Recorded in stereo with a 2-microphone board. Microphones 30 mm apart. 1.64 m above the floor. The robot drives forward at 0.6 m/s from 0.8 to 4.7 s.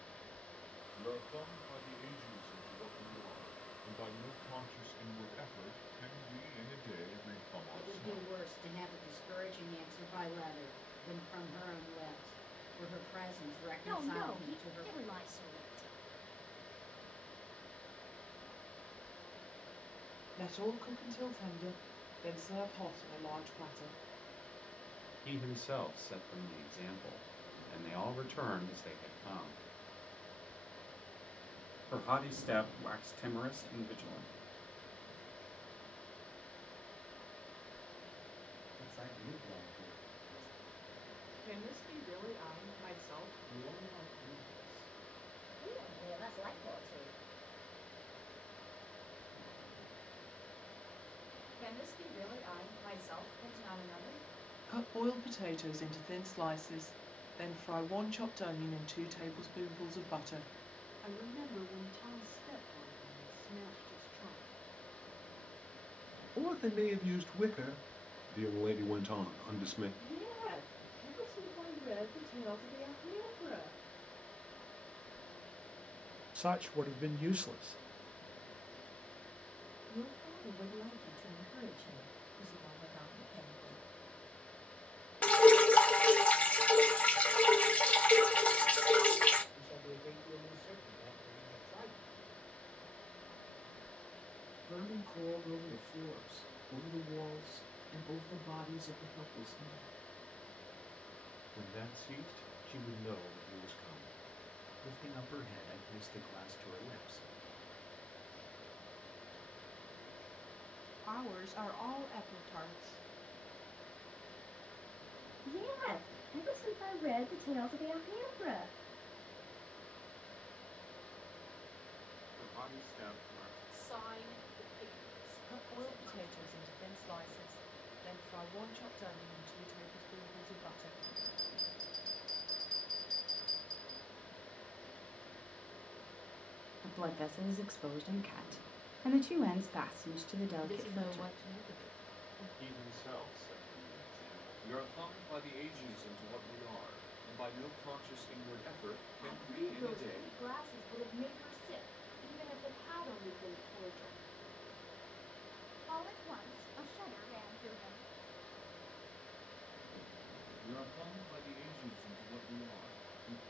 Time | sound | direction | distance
0.9 | a man speaking | 25° left (ahead or behind) | 2 m
7.7 | a woman speaking | 25° left (ahead or behind) | 1.8 m
13.8 | a woman speaking | 25° right (ahead or behind) | 0.7 m
20.4 | a woman speaking | 30° left (ahead or behind) | 1.3 m
25.2 | a man speaking | 50° left (ahead or behind) | 1.0 m
31.9 | a man speaking | 45° left (ahead or behind) | 1.3 m
38.8 | a man speaking | 10° right (ahead or behind) | 3.5 m
41.4 | a woman speaking | 55° right (ahead or behind) | 0.9 m
43.5 | a man speaking | 40° right (ahead or behind) | 1.5 m
45.6 | a woman speaking | 40° left (ahead or behind) | 3.5 m
51.6 | a woman speaking | 20° left (ahead or behind) | 3 m
54.7 | a woman speaking | 20° left (ahead or behind) | 0.8 m
61.0 | a woman speaking | 65° right (ahead or behind) | 1.0 m
66.4 | a man speaking | 40° right (ahead or behind) | 0.7 m
70.0 | a woman speaking | 5° left (ahead or behind) | 1.4 m
76.3 | a man speaking | 40° right (ahead or behind) | 0.5 m
79.9 | a woman speaking | 35° right (ahead or behind) | 1.9 m
85.2 | dripping | 45° left (ahead or behind) | 0.6 m
89.5 | a man speaking | 5° left (ahead or behind) | 4 m
94.7 | a woman speaking | 25° right (ahead or behind) | 3 m
101.5 | a man speaking | 50° left (ahead or behind) | 0.7 m
104.8 | a man speaking | 30° left (ahead or behind) | 0.8 m
111.0 | a woman speaking | centre (ahead or behind) | 1.0 m
115.5 | a woman speaking | 65° right (ahead or behind) | 1.8 m
122.4 | a man speaking | 60° right (ahead or behind) | 1.0 m
123.7 | a woman speaking | centre (ahead or behind) | 4 m
125.5 | a woman speaking | 60° left (ahead or behind) | 0.8 m
131.0 | a bell | 10° left (ahead or behind) | 2 m
136.8 | a woman speaking | 40° right (ahead or behind) | 0.8 m
140.6 | a woman speaking | 15° left (ahead or behind) | 0.8 m
142.6 | a man speaking | 20° left (ahead or behind) | 3 m
144.6 | a man speaking | 5° left (ahead or behind) | 2 m
149.2 | a woman speaking | 25° left (ahead or behind) | 3 m
155.9 | a woman speaking | 35° right (ahead or behind) | 0.5 m
160.6 | a man speaking | 70° right (ahead or behind) | 1.8 m